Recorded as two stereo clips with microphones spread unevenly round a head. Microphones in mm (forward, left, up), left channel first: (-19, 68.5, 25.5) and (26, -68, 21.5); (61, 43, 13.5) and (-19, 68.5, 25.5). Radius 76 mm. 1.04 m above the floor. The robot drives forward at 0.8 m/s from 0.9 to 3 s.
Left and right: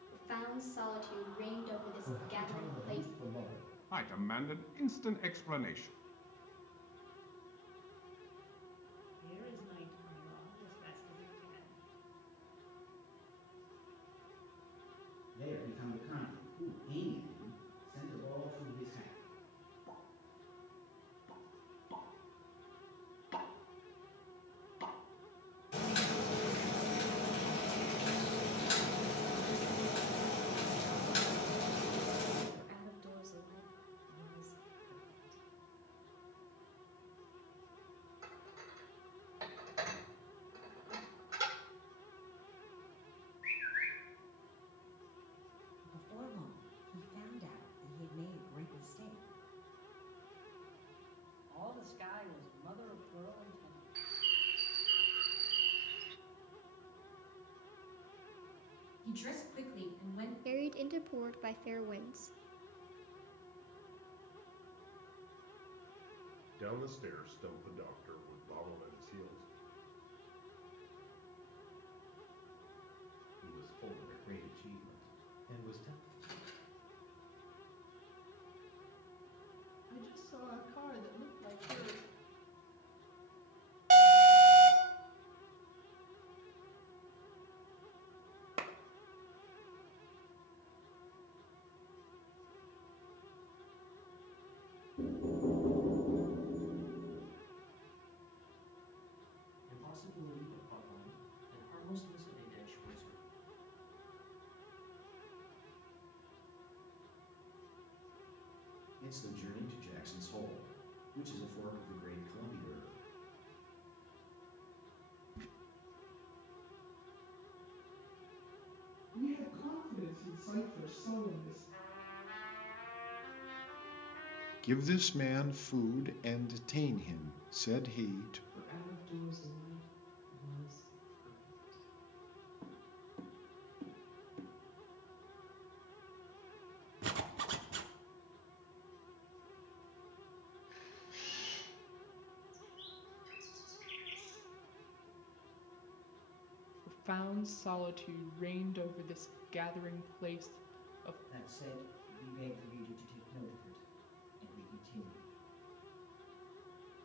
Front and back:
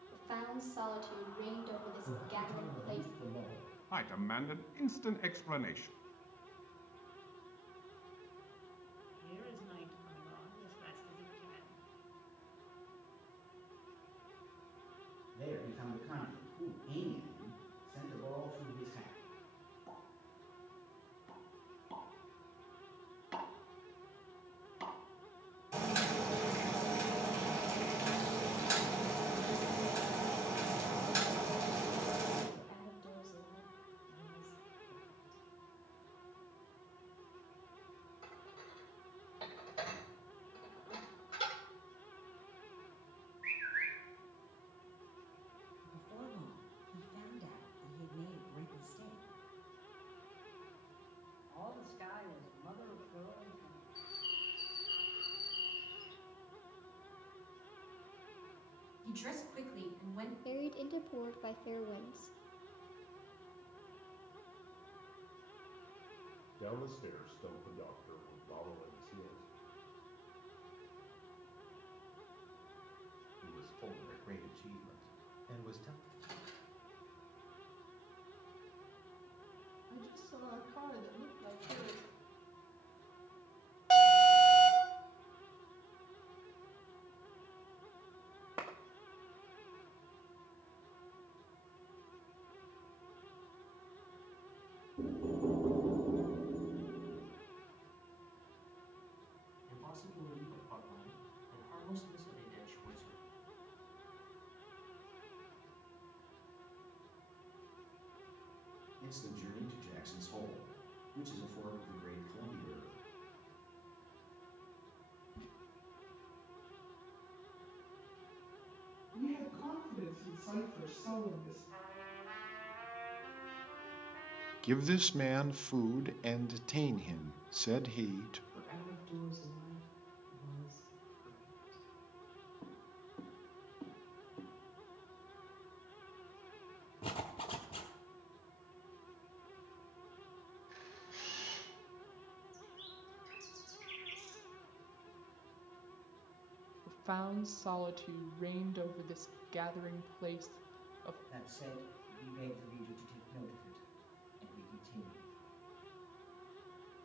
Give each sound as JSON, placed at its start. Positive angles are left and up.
{"t": 0.1, "sound": "a woman speaking", "azimuth_deg": 140, "distance_m": 3.5}
{"t": 2.0, "sound": "a man speaking", "azimuth_deg": -155, "distance_m": 5.0}
{"t": 3.9, "sound": "a man speaking", "azimuth_deg": 35, "distance_m": 1.0}
{"t": 9.2, "sound": "a woman speaking", "azimuth_deg": 85, "distance_m": 4.5}
{"t": 15.3, "sound": "a man speaking", "azimuth_deg": 95, "distance_m": 5.5}
{"t": 19.9, "sound": "a pop", "azimuth_deg": 85, "distance_m": 5.0}
{"t": 25.7, "sound": "boiling", "azimuth_deg": 110, "distance_m": 6.5}
{"t": 32.5, "sound": "a woman speaking", "azimuth_deg": -75, "distance_m": 1.6}
{"t": 38.2, "sound": "dishes clattering", "azimuth_deg": -140, "distance_m": 2.5}
{"t": 43.4, "sound": "a bird", "azimuth_deg": 95, "distance_m": 9.5}
{"t": 45.8, "sound": "a woman speaking", "azimuth_deg": 170, "distance_m": 4.5}
{"t": 51.5, "sound": "a man speaking", "azimuth_deg": -125, "distance_m": 2.5}
{"t": 54.0, "sound": "a bird", "azimuth_deg": -75, "distance_m": 0.6}
{"t": 59.0, "sound": "a woman speaking", "azimuth_deg": 105, "distance_m": 8.5}
{"t": 60.5, "sound": "a woman speaking", "azimuth_deg": -50, "distance_m": 0.6}
{"t": 66.6, "sound": "a man speaking", "azimuth_deg": -70, "distance_m": 1.2}
{"t": 73.4, "sound": "a man speaking", "azimuth_deg": 85, "distance_m": 5.5}
{"t": 76.0, "sound": "a microwave", "azimuth_deg": 125, "distance_m": 5.5}
{"t": 79.9, "sound": "a woman speaking", "azimuth_deg": 140, "distance_m": 2.5}
{"t": 81.4, "sound": "a microwave", "azimuth_deg": -165, "distance_m": 5.0}
{"t": 83.9, "sound": "an alarm", "azimuth_deg": -100, "distance_m": 2.5}
{"t": 88.6, "sound": "a clap", "azimuth_deg": -120, "distance_m": 1.2}
{"t": 95.0, "sound": "knocking", "azimuth_deg": 130, "distance_m": 6.0}
{"t": 99.7, "sound": "a man speaking", "azimuth_deg": 105, "distance_m": 6.5}
{"t": 102.8, "sound": "a squeak", "azimuth_deg": -170, "distance_m": 1.9}
{"t": 109.0, "sound": "a man speaking", "azimuth_deg": 125, "distance_m": 8.0}
{"t": 115.4, "sound": "a squeak", "azimuth_deg": -60, "distance_m": 0.5}
{"t": 119.1, "sound": "a woman speaking", "azimuth_deg": 100, "distance_m": 7.5}
{"t": 121.7, "sound": "a trumpet", "azimuth_deg": 100, "distance_m": 7.5}
{"t": 124.6, "sound": "a man speaking", "azimuth_deg": 80, "distance_m": 0.7}
{"t": 128.5, "sound": "a woman speaking", "azimuth_deg": 100, "distance_m": 3.0}
{"t": 132.6, "sound": "footsteps", "azimuth_deg": -145, "distance_m": 2.0}
{"t": 137.0, "sound": "a zipper", "azimuth_deg": -75, "distance_m": 1.0}
{"t": 140.7, "sound": "a camera shutter", "azimuth_deg": 105, "distance_m": 9.0}
{"t": 142.5, "sound": "a bird", "azimuth_deg": 105, "distance_m": 9.0}
{"t": 146.9, "sound": "a woman speaking", "azimuth_deg": 130, "distance_m": 1.1}
{"t": 151.3, "sound": "a man speaking", "azimuth_deg": 100, "distance_m": 6.5}